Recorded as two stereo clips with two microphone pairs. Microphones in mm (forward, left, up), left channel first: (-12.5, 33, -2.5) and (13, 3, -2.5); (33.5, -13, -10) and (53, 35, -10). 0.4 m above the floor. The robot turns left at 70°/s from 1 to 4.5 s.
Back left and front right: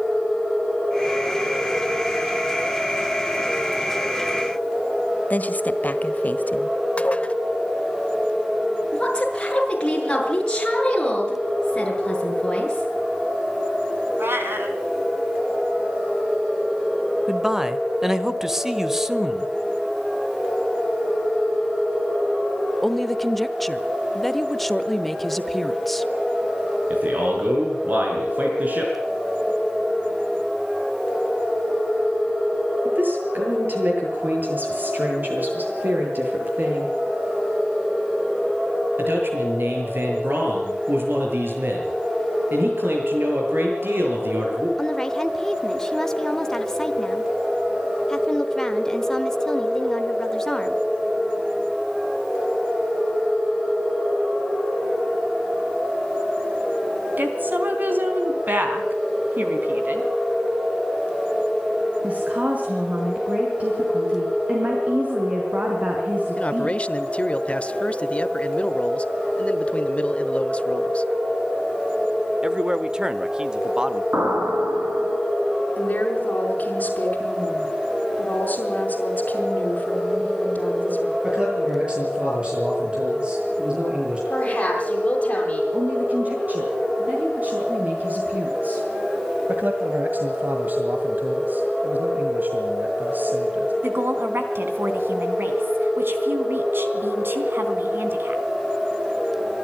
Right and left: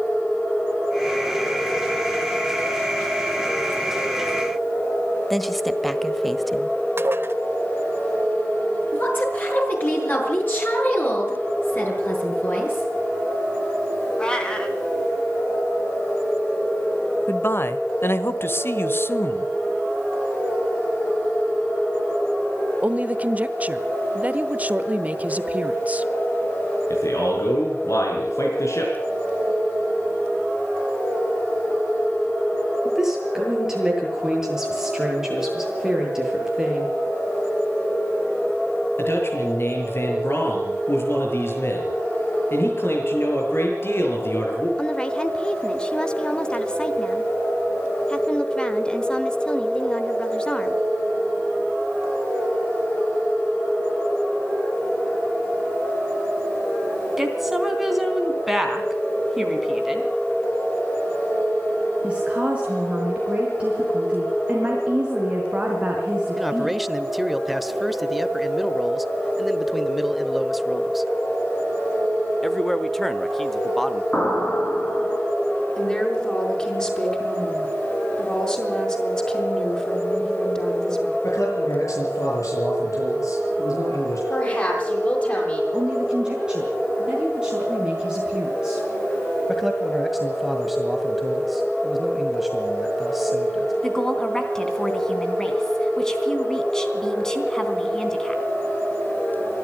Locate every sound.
5.3 s a woman speaking: 160° left, 1.4 m
7.0 s dishes clattering: 85° left, 0.9 m
8.9 s a woman speaking: 165° right, 7.5 m
14.2 s a cat meowing: 35° right, 1.8 m
17.3 s a man speaking: 130° right, 1.2 m
22.8 s a woman speaking: 50° left, 0.9 m
26.9 s a man speaking: 95° right, 5.5 m
32.9 s a woman speaking: 15° right, 8 m
39.0 s a man speaking: 70° right, 6.5 m
44.8 s a woman speaking: 170° right, 1.1 m
57.2 s a woman speaking: 15° right, 3.5 m
62.0 s a woman speaking: straight ahead, 4.5 m
66.4 s a man speaking: 155° left, 1.0 m
72.4 s a man speaking: 35° right, 0.9 m
74.1 s an explosion: 50° right, 5 m
75.8 s a woman speaking: 175° left, 5.5 m
81.2 s a man speaking: 110° right, 8 m
84.3 s a woman speaking: 170° right, 9.5 m
85.7 s a woman speaking: 5° right, 4.5 m
89.5 s a man speaking: 20° right, 2 m
93.8 s a woman speaking: 35° right, 3 m